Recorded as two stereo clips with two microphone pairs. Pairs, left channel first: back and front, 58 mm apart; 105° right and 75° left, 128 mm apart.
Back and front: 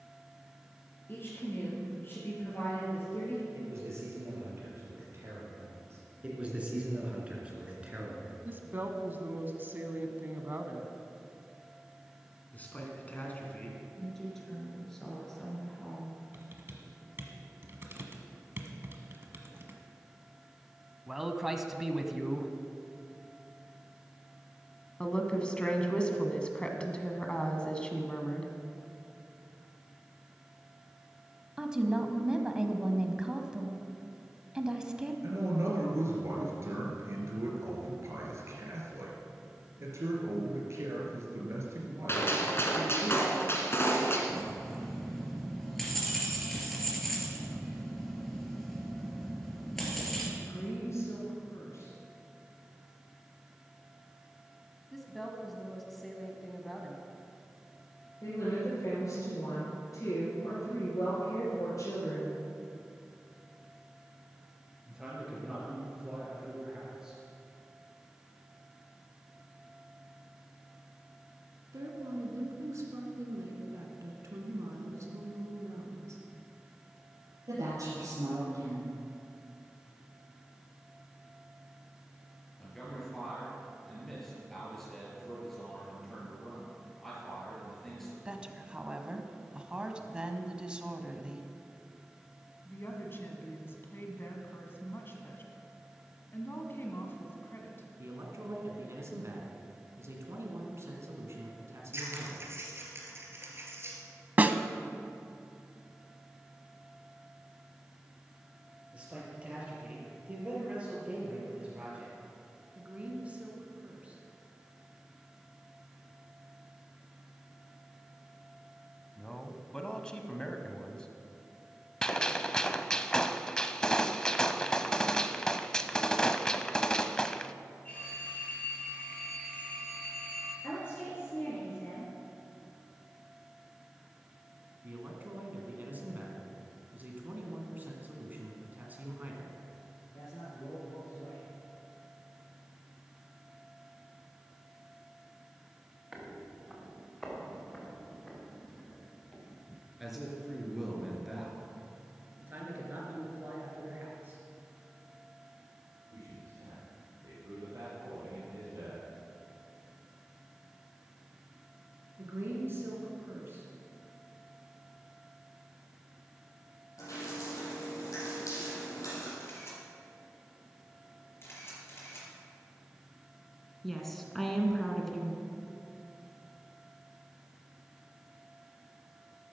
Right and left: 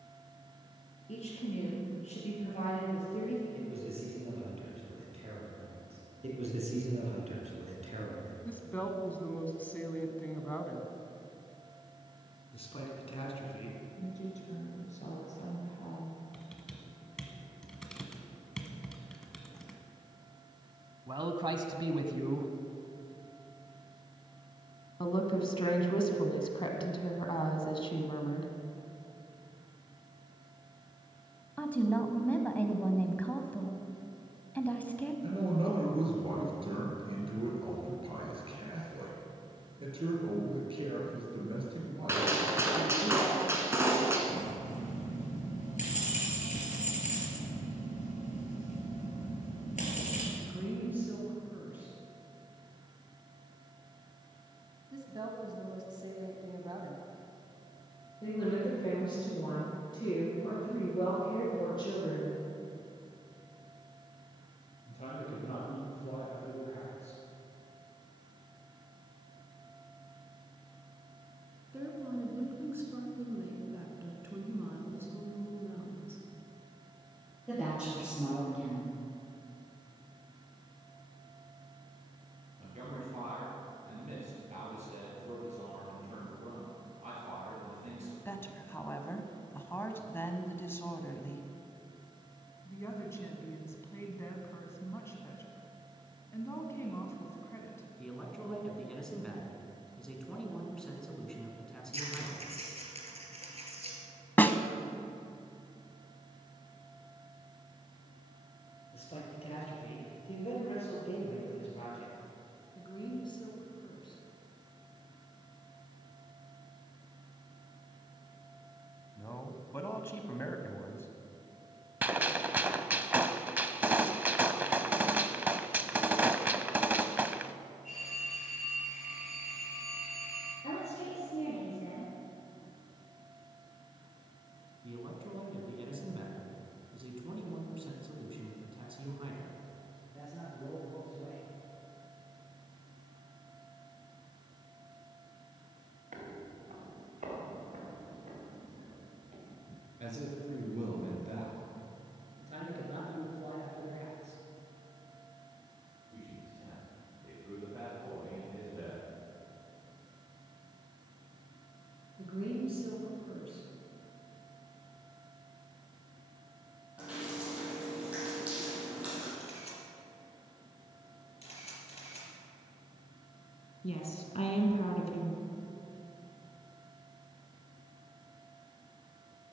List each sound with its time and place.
1.1 s a woman speaking: 130° right, 4 m
3.5 s a man speaking: 40° left, 5 m
6.2 s a man speaking: 65° left, 3 m
8.4 s a woman speaking: 35° right, 1.3 m
12.5 s a man speaking: 125° right, 2.5 m
14.0 s a woman speaking: 95° right, 4 m
16.3 s typing on a keyboard: 20° right, 1.3 m
21.1 s a man speaking: 80° left, 1.1 m
25.0 s a woman speaking: 115° right, 1.5 m
31.6 s a woman speaking: 55° right, 1.0 m
35.2 s a man speaking: 35° left, 3 m
42.1 s a gunshot: 145° left, 2.0 m
44.3 s keys jangling: 95° right, 3 m
50.4 s a woman speaking: 150° left, 3.5 m
54.9 s a woman speaking: 95° left, 1.2 m
58.2 s a woman speaking: 160° right, 4.5 m
64.9 s a man speaking: 80° right, 3.5 m
71.7 s a woman speaking: 10° left, 2.5 m
77.5 s a woman speaking: 5° right, 4.5 m
82.6 s a man speaking: 95° left, 5 m
88.2 s a woman speaking: 55° right, 1.1 m
92.7 s a woman speaking: 160° right, 1.8 m
98.0 s a man speaking: 20° right, 2.5 m
101.9 s scissors: 45° left, 2.5 m
104.4 s a snare drum: 40° right, 0.6 m
108.9 s a man speaking: 70° right, 5 m
112.8 s a woman speaking: 60° right, 2.5 m
119.2 s a man speaking: 135° right, 1.1 m
122.0 s a gunshot: 130° left, 0.5 m
127.8 s a phone ringing: 115° right, 3.5 m
130.6 s a woman speaking: 130° right, 3 m
134.8 s a man speaking: 50° left, 2.5 m
140.1 s a man speaking: 165° left, 4.5 m
146.1 s footsteps: 85° left, 3.5 m; by 149.9 s 110° left, 4.5 m
150.0 s a man speaking: 85° left, 3.5 m
152.4 s a man speaking: 55° left, 3.5 m
156.1 s a man speaking: 15° left, 5.5 m
162.2 s a woman speaking: 45° left, 3.5 m
167.0 s dripping: 155° left, 5.5 m
169.4 s a camera shutter: 135° right, 4.5 m
173.8 s a woman speaking: 95° right, 1.9 m